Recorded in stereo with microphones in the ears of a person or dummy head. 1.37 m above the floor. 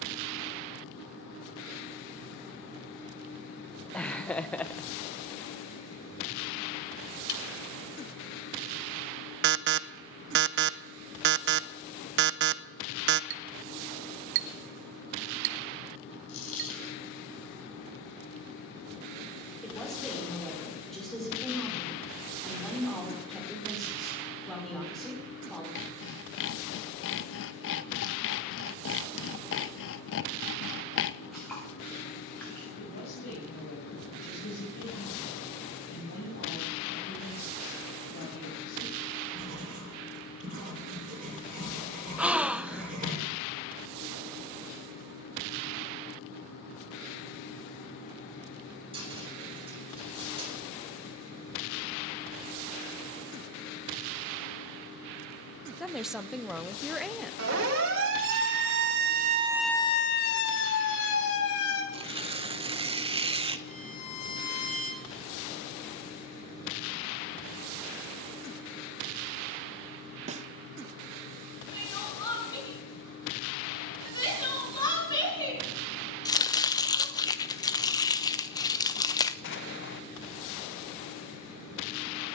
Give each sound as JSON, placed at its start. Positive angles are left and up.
{"t": 3.9, "sound": "laughter", "side_deg": 10, "distance_m": 0.5}
{"t": 7.3, "sound": "a crack", "side_deg": 65, "distance_m": 10.0}
{"t": 9.4, "sound": "an alarm", "side_deg": -65, "distance_m": 0.6}
{"t": 13.3, "sound": "a clink", "side_deg": -65, "distance_m": 0.6}
{"t": 16.3, "sound": "a dropped coin", "side_deg": 75, "distance_m": 4.5}
{"t": 19.6, "sound": "a woman speaking", "side_deg": 0, "distance_m": 5.0}
{"t": 25.8, "sound": "sawing", "side_deg": 65, "distance_m": 0.8}
{"t": 31.3, "sound": "footsteps", "side_deg": 0, "distance_m": 7.5}
{"t": 32.8, "sound": "a woman speaking", "side_deg": 75, "distance_m": 7.0}
{"t": 39.4, "sound": "writing", "side_deg": -45, "distance_m": 9.0}
{"t": 42.2, "sound": "a gasp", "side_deg": -5, "distance_m": 0.6}
{"t": 48.9, "sound": "a cupboard door", "side_deg": -25, "distance_m": 9.0}
{"t": 55.8, "sound": "a woman speaking", "side_deg": 0, "distance_m": 0.6}
{"t": 57.4, "sound": "a siren", "side_deg": -70, "distance_m": 3.5}
{"t": 61.9, "sound": "tearing paper", "side_deg": -35, "distance_m": 0.7}
{"t": 63.7, "sound": "a violin", "side_deg": 45, "distance_m": 1.8}
{"t": 70.3, "sound": "a snare drum", "side_deg": -40, "distance_m": 0.7}
{"t": 71.7, "sound": "crying", "side_deg": 20, "distance_m": 7.0}
{"t": 76.2, "sound": "chopping", "side_deg": 15, "distance_m": 0.6}
{"t": 79.4, "sound": "an explosion", "side_deg": 60, "distance_m": 0.8}